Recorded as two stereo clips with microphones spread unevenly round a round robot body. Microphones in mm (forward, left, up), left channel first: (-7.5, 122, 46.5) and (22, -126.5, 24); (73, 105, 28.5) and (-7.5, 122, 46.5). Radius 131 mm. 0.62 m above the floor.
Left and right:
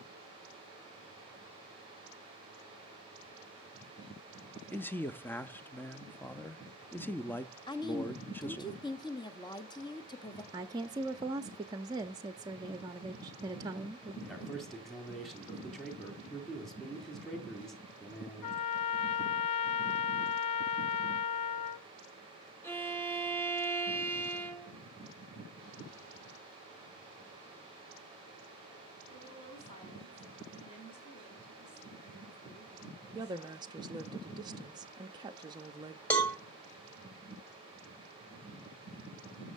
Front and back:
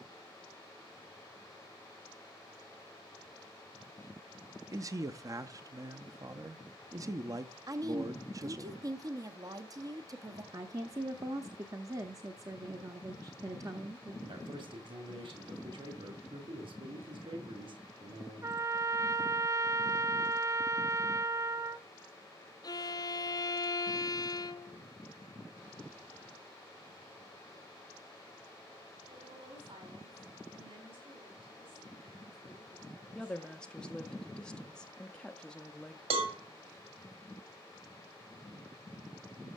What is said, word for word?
Is he a fast man, Father? Is he like I mean, Lord Chisholm? Don't you think he may have lied to you to prevent... I can't see where philosophy comes in, said Sergei Ivanovich in a tone. Our first examination of the draper reveals beneath his draperies and... The other masters lived at a distance and kept his old leg.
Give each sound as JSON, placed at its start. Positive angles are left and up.
{"t": 4.7, "sound": "a man speaking", "azimuth_deg": 180, "distance_m": 0.6}
{"t": 7.7, "sound": "a woman speaking", "azimuth_deg": 165, "distance_m": 0.9}
{"t": 10.5, "sound": "a woman speaking", "azimuth_deg": -145, "distance_m": 0.7}
{"t": 14.2, "sound": "a man speaking", "azimuth_deg": -170, "distance_m": 2.0}
{"t": 18.4, "sound": "a trumpet", "azimuth_deg": 110, "distance_m": 0.5}
{"t": 22.6, "sound": "a violin", "azimuth_deg": 15, "distance_m": 1.3}
{"t": 29.1, "sound": "a woman speaking", "azimuth_deg": 165, "distance_m": 4.5}
{"t": 33.1, "sound": "a woman speaking", "azimuth_deg": -45, "distance_m": 0.5}
{"t": 36.1, "sound": "a cowbell", "azimuth_deg": 180, "distance_m": 1.1}